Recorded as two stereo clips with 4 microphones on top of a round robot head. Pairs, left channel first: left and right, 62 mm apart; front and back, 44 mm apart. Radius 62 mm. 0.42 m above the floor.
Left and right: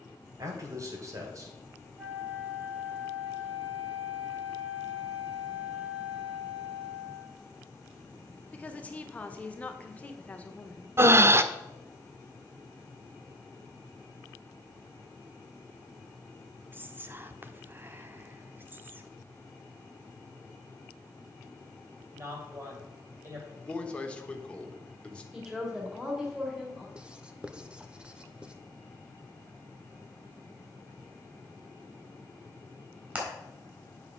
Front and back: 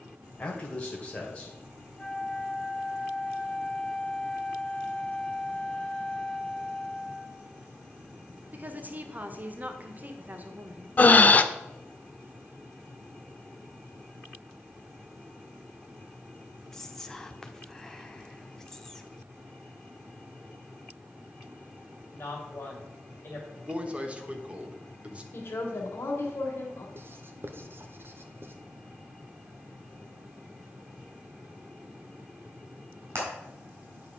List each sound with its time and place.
0.4 s a man speaking: 65° right, 2.5 m
2.0 s a flute: 60° right, 1.4 m
8.5 s a woman speaking: 150° left, 1.1 m
11.0 s breathing: 50° right, 0.5 m
16.7 s whispering: 75° right, 0.9 m
22.1 s a woman speaking: 40° right, 3 m
23.6 s a man speaking: 145° left, 1.3 m
25.3 s a woman speaking: 5° right, 1.8 m
26.9 s writing: 165° right, 0.8 m
33.1 s hammering: 155° right, 3.5 m